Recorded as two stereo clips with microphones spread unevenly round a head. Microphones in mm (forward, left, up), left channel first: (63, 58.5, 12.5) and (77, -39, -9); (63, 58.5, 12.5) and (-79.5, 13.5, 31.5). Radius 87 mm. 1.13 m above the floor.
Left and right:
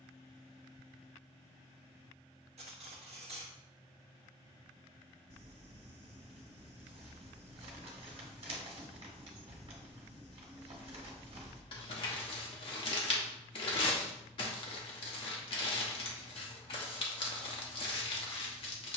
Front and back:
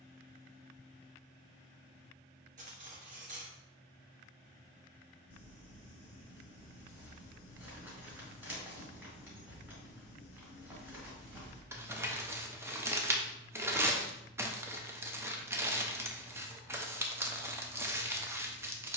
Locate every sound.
2.6 s cutlery clinking: 125° right, 0.8 m
5.3 s crumpling: 95° right, 1.3 m
11.7 s crumpling: 125° left, 0.7 m